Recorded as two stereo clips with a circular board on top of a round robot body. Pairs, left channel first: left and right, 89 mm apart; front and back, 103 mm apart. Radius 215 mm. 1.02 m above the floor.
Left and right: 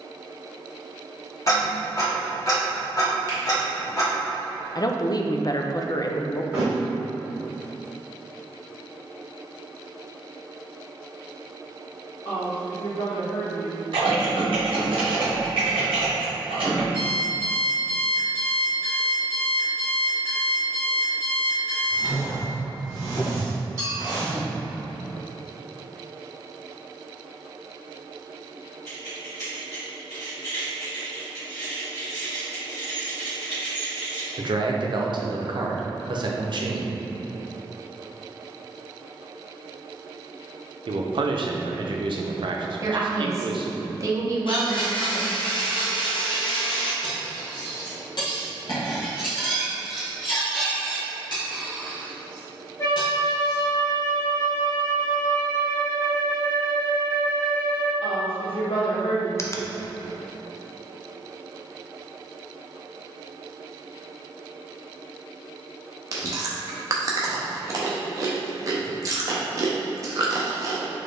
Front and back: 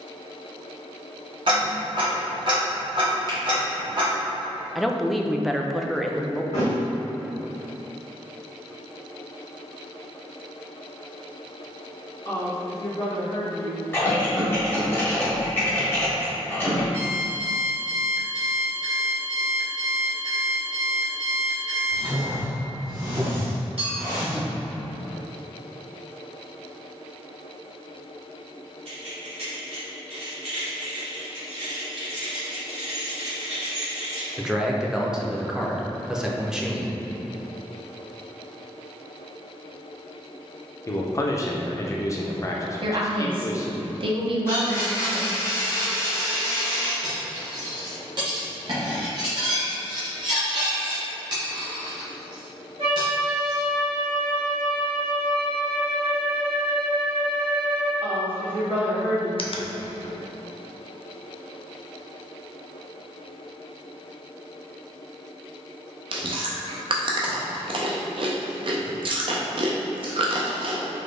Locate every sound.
1.5 s ticking: 145° left, 1.6 m
3.3 s a finger snap: 55° left, 1.7 m
4.8 s a woman speaking: 90° left, 0.6 m
6.5 s a thud: 25° right, 1.0 m
12.2 s a woman speaking: 55° left, 1.4 m
13.9 s typing on a keyboard: 70° right, 0.9 m
16.9 s an alarm clock: 145° right, 1.9 m
21.9 s a whoosh: 125° left, 1.1 m
23.8 s a clink: 150° right, 1.7 m
28.9 s keys jangling: 150° left, 1.9 m
34.4 s a man speaking: 100° right, 0.8 m
40.9 s a man speaking: 60° right, 0.6 m
42.8 s a woman speaking: 145° right, 0.7 m
44.5 s a blender: 65° left, 0.6 m
47.0 s cutlery clinking: 130° left, 1.0 m
52.8 s a flute: 150° left, 1.5 m
58.0 s a woman speaking: 105° left, 1.5 m
59.4 s a finger snap: 30° left, 0.5 m
66.1 s chewing: 145° right, 0.6 m